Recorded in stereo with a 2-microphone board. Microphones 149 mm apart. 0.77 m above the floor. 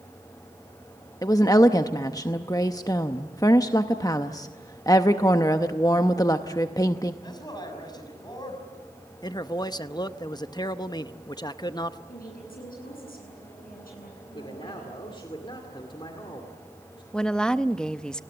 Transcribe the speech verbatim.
It was an elegant mansion of grey stone, furnished like a palace, every corner of it warm with the luxury of painting. That's what I arrested you for. In her voice and look there was a terrible meaning, which I could not... Indeed, it seems necessary. Even now, though, she would not come to my home. When Aladdin gave these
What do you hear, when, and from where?
1.2 s a woman speaking: 25° left (ahead or behind), 0.7 m
7.2 s a man speaking: 30° left (ahead or behind), 5.5 m
9.2 s a man speaking: 30° left (ahead or behind), 0.7 m
12.1 s a woman speaking: 80° left, 8.5 m
14.3 s a man speaking: 35° left (ahead or behind), 2.5 m
17.1 s a woman speaking: 5° left (ahead or behind), 0.5 m